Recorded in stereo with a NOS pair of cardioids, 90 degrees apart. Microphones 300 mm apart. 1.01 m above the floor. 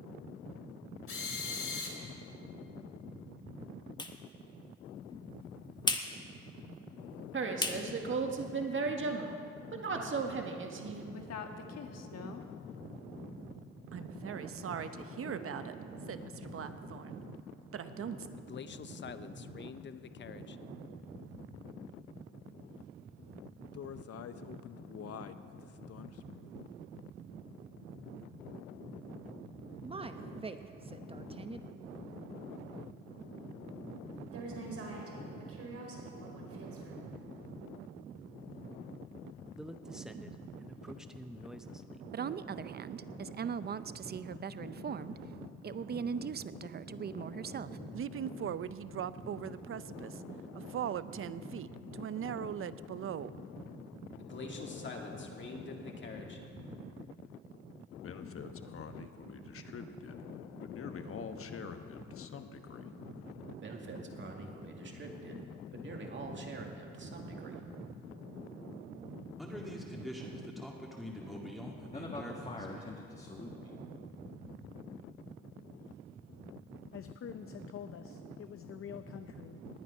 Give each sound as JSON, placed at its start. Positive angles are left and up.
{"t": 1.1, "sound": "a drill", "azimuth_deg": 45, "distance_m": 3.5}
{"t": 4.0, "sound": "a clap", "azimuth_deg": 15, "distance_m": 1.3}
{"t": 7.3, "sound": "a woman speaking", "azimuth_deg": -45, "distance_m": 1.8}
{"t": 11.1, "sound": "a woman speaking", "azimuth_deg": 55, "distance_m": 1.6}
{"t": 13.9, "sound": "a woman speaking", "azimuth_deg": -50, "distance_m": 1.0}
{"t": 18.4, "sound": "a man speaking", "azimuth_deg": 40, "distance_m": 0.6}
{"t": 23.7, "sound": "a man speaking", "azimuth_deg": 55, "distance_m": 0.8}
{"t": 29.8, "sound": "a woman speaking", "azimuth_deg": -20, "distance_m": 1.0}
{"t": 34.3, "sound": "a woman speaking", "azimuth_deg": -50, "distance_m": 4.5}
{"t": 39.6, "sound": "a man speaking", "azimuth_deg": 0, "distance_m": 0.6}
{"t": 42.1, "sound": "a woman speaking", "azimuth_deg": -35, "distance_m": 0.5}
{"t": 47.9, "sound": "a woman speaking", "azimuth_deg": -45, "distance_m": 0.5}
{"t": 54.2, "sound": "a man speaking", "azimuth_deg": 40, "distance_m": 2.0}
{"t": 57.9, "sound": "a man speaking", "azimuth_deg": 45, "distance_m": 1.2}
{"t": 63.5, "sound": "a man speaking", "azimuth_deg": -40, "distance_m": 2.5}
{"t": 69.4, "sound": "a man speaking", "azimuth_deg": 0, "distance_m": 2.0}
{"t": 71.9, "sound": "a man speaking", "azimuth_deg": 20, "distance_m": 1.7}
{"t": 76.9, "sound": "a man speaking", "azimuth_deg": 45, "distance_m": 0.6}